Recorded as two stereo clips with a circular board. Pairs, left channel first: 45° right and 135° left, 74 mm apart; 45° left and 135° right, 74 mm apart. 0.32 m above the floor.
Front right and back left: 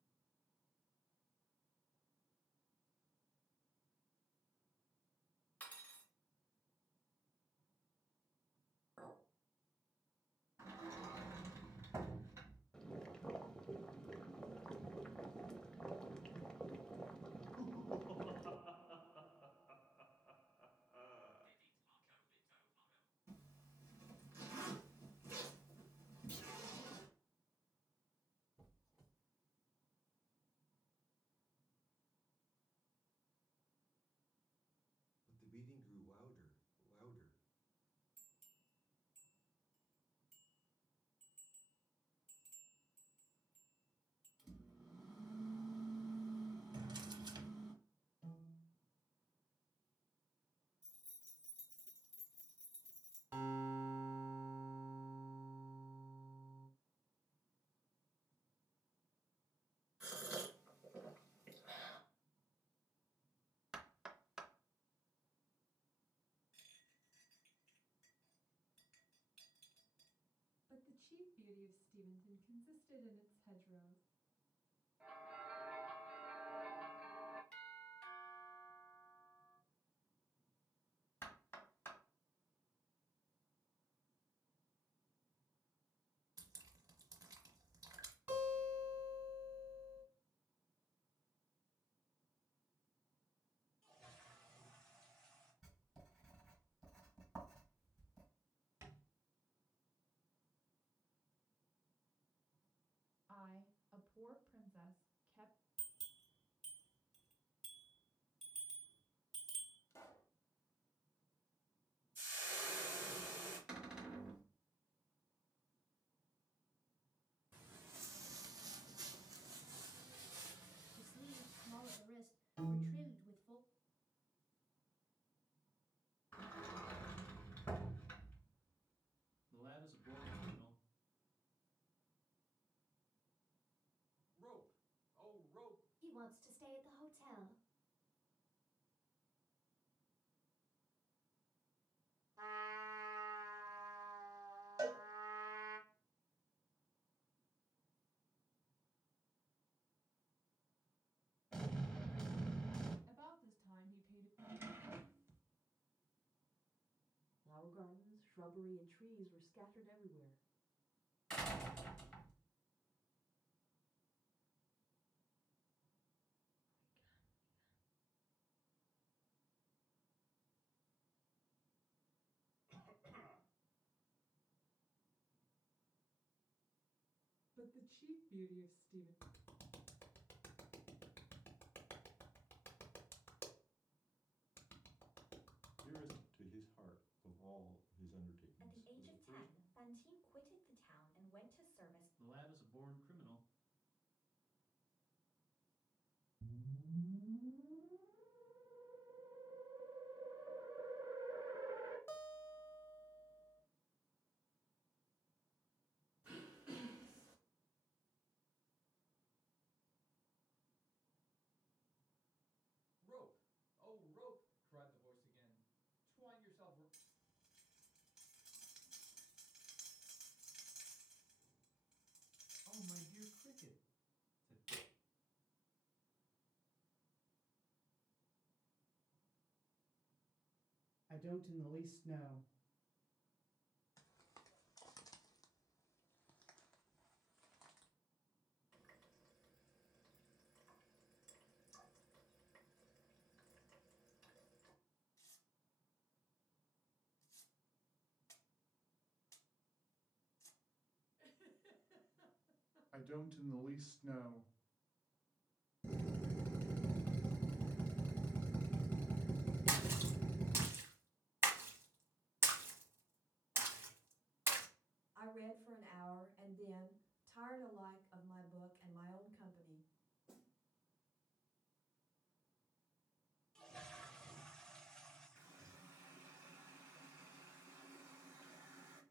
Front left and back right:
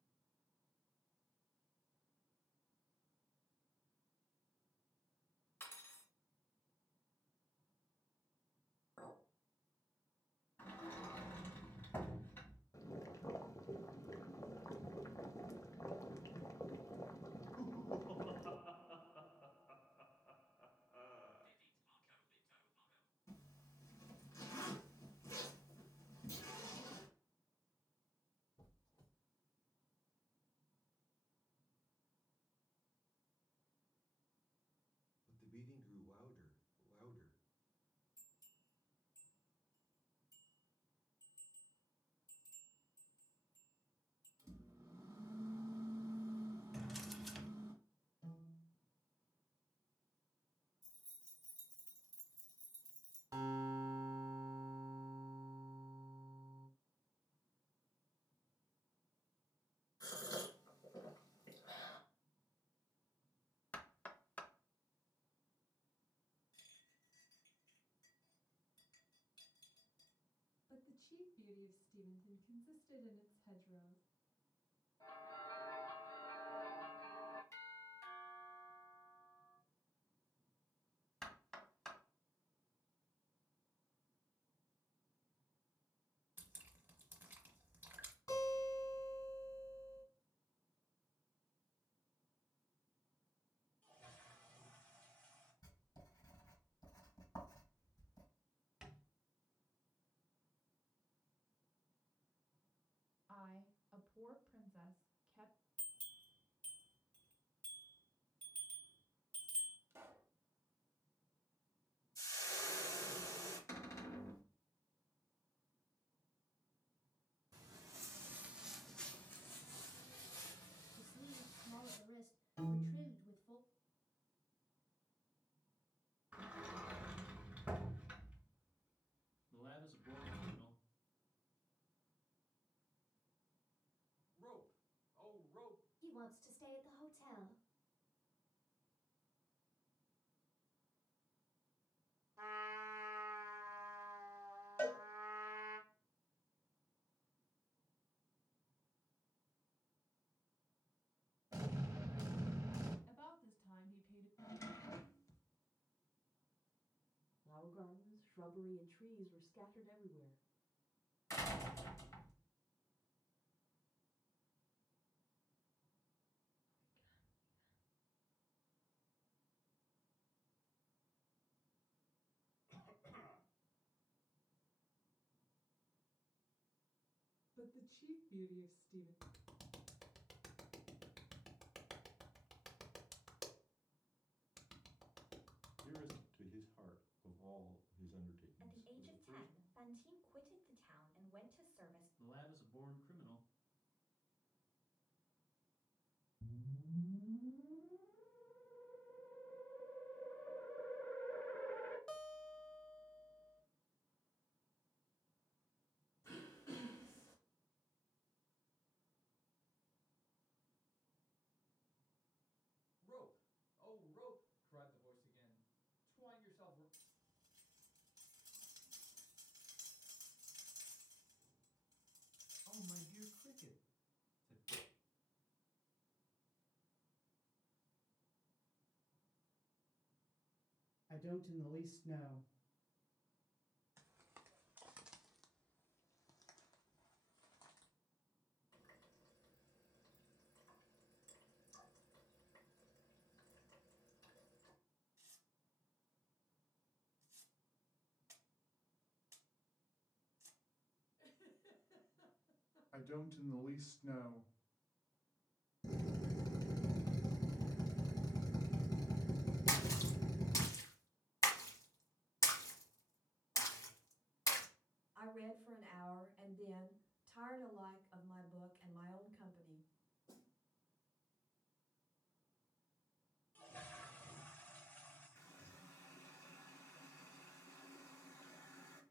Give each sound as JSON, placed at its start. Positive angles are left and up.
{"t": 5.6, "sound": "cutlery clinking", "azimuth_deg": 10, "distance_m": 0.8}
{"t": 9.0, "sound": "a clink", "azimuth_deg": 70, "distance_m": 0.9}
{"t": 10.6, "sound": "a sliding door", "azimuth_deg": 90, "distance_m": 1.6}
{"t": 12.7, "sound": "boiling", "azimuth_deg": 30, "distance_m": 0.5}
{"t": 17.6, "sound": "laughter", "azimuth_deg": 10, "distance_m": 1.0}
{"t": 21.4, "sound": "whispering", "azimuth_deg": 100, "distance_m": 1.3}
{"t": 23.3, "sound": "a zipper", "azimuth_deg": 80, "distance_m": 2.0}
{"t": 26.3, "sound": "a clunk", "azimuth_deg": 20, "distance_m": 1.7}
{"t": 28.6, "sound": "a squeak", "azimuth_deg": 50, "distance_m": 1.2}
{"t": 35.3, "sound": "a man speaking", "azimuth_deg": 10, "distance_m": 1.0}
{"t": 38.2, "sound": "a bell", "azimuth_deg": 45, "distance_m": 2.0}
{"t": 44.4, "sound": "a microwave", "azimuth_deg": -145, "distance_m": 1.2}
{"t": 46.7, "sound": "a drawer", "azimuth_deg": 130, "distance_m": 0.7}
{"t": 48.2, "sound": "a piano", "azimuth_deg": 55, "distance_m": 2.5}
{"t": 50.8, "sound": "keys jangling", "azimuth_deg": 60, "distance_m": 1.9}
{"t": 53.3, "sound": "a guitar", "azimuth_deg": -165, "distance_m": 1.1}
{"t": 60.0, "sound": "a gasp", "azimuth_deg": 50, "distance_m": 2.5}
{"t": 63.7, "sound": "knocking", "azimuth_deg": 65, "distance_m": 0.6}
{"t": 66.5, "sound": "a clink", "azimuth_deg": 50, "distance_m": 2.5}
{"t": 70.7, "sound": "a woman speaking", "azimuth_deg": 60, "distance_m": 2.5}
{"t": 75.0, "sound": "a bell", "azimuth_deg": 60, "distance_m": 1.3}
{"t": 77.5, "sound": "a doorbell", "azimuth_deg": 30, "distance_m": 2.0}
{"t": 81.2, "sound": "knocking", "azimuth_deg": -30, "distance_m": 1.2}
{"t": 86.4, "sound": "dripping", "azimuth_deg": 165, "distance_m": 0.9}
{"t": 88.3, "sound": "a guitar", "azimuth_deg": 65, "distance_m": 3.0}
{"t": 93.8, "sound": "a toilet flushing", "azimuth_deg": 20, "distance_m": 1.2}
{"t": 95.6, "sound": "writing", "azimuth_deg": 45, "distance_m": 2.5}
{"t": 98.8, "sound": "tapping", "azimuth_deg": 145, "distance_m": 1.1}
{"t": 103.3, "sound": "a woman speaking", "azimuth_deg": 175, "distance_m": 0.8}
{"t": 105.8, "sound": "a bell", "azimuth_deg": 55, "distance_m": 1.5}
{"t": 109.9, "sound": "a pop", "azimuth_deg": -85, "distance_m": 0.6}
{"t": 112.2, "sound": "frying", "azimuth_deg": 70, "distance_m": 2.0}
{"t": 113.7, "sound": "a cupboard door", "azimuth_deg": 60, "distance_m": 1.1}
{"t": 117.5, "sound": "footsteps", "azimuth_deg": -160, "distance_m": 0.9}
{"t": 121.0, "sound": "a woman speaking", "azimuth_deg": 50, "distance_m": 2.5}
{"t": 122.6, "sound": "a piano", "azimuth_deg": 30, "distance_m": 1.7}
{"t": 126.3, "sound": "a sliding door", "azimuth_deg": -80, "distance_m": 1.6}
{"t": 129.5, "sound": "a man speaking", "azimuth_deg": 100, "distance_m": 1.6}
{"t": 134.4, "sound": "a man speaking", "azimuth_deg": 70, "distance_m": 1.4}
{"t": 136.0, "sound": "a woman speaking", "azimuth_deg": 70, "distance_m": 2.0}
{"t": 142.4, "sound": "a trumpet", "azimuth_deg": 175, "distance_m": 0.9}
{"t": 144.8, "sound": "a cowbell", "azimuth_deg": 100, "distance_m": 0.8}
{"t": 151.5, "sound": "an explosion", "azimuth_deg": -125, "distance_m": 1.0}
{"t": 153.1, "sound": "a woman speaking", "azimuth_deg": 95, "distance_m": 1.5}
{"t": 154.4, "sound": "a drawer", "azimuth_deg": 80, "distance_m": 0.6}
{"t": 157.4, "sound": "a woman speaking", "azimuth_deg": 35, "distance_m": 2.0}
{"t": 161.3, "sound": "a door slam", "azimuth_deg": 30, "distance_m": 1.5}
{"t": 166.7, "sound": "whispering", "azimuth_deg": 60, "distance_m": 2.5}
{"t": 172.7, "sound": "a cough", "azimuth_deg": 75, "distance_m": 2.0}
{"t": 177.6, "sound": "a woman speaking", "azimuth_deg": 75, "distance_m": 2.5}
{"t": 179.2, "sound": "a clap", "azimuth_deg": -45, "distance_m": 0.8}
{"t": 185.8, "sound": "a man speaking", "azimuth_deg": -110, "distance_m": 0.9}
{"t": 188.6, "sound": "a woman speaking", "azimuth_deg": -85, "distance_m": 1.3}
{"t": 192.2, "sound": "a man speaking", "azimuth_deg": 65, "distance_m": 2.5}
{"t": 196.4, "sound": "a whoosh", "azimuth_deg": 105, "distance_m": 1.1}
{"t": 202.1, "sound": "a guitar", "azimuth_deg": -30, "distance_m": 0.7}
{"t": 206.2, "sound": "throat clearing", "azimuth_deg": 70, "distance_m": 1.5}
{"t": 213.0, "sound": "a man speaking", "azimuth_deg": 70, "distance_m": 1.9}
{"t": 216.9, "sound": "cutlery clinking", "azimuth_deg": -145, "distance_m": 1.0}
{"t": 222.7, "sound": "a man speaking", "azimuth_deg": 115, "distance_m": 1.8}
{"t": 224.7, "sound": "a camera shutter", "azimuth_deg": 55, "distance_m": 1.7}
{"t": 231.1, "sound": "a man speaking", "azimuth_deg": 55, "distance_m": 1.9}
{"t": 234.0, "sound": "footsteps", "azimuth_deg": -85, "distance_m": 1.0}
{"t": 238.7, "sound": "a running tap", "azimuth_deg": 50, "distance_m": 2.5}
{"t": 245.2, "sound": "tearing paper", "azimuth_deg": -90, "distance_m": 0.8}
{"t": 251.2, "sound": "a giggle", "azimuth_deg": 60, "distance_m": 2.0}
{"t": 252.9, "sound": "a man speaking", "azimuth_deg": 65, "distance_m": 1.2}
{"t": 255.8, "sound": "a drill", "azimuth_deg": 25, "distance_m": 1.6}
{"t": 259.7, "sound": "a splash", "azimuth_deg": 80, "distance_m": 0.8}
{"t": 265.1, "sound": "a woman speaking", "azimuth_deg": 165, "distance_m": 1.6}
{"t": 270.3, "sound": "a snare drum", "azimuth_deg": 60, "distance_m": 2.0}
{"t": 273.6, "sound": "a toilet flushing", "azimuth_deg": 20, "distance_m": 0.5}
{"t": 275.4, "sound": "a running tap", "azimuth_deg": 80, "distance_m": 1.1}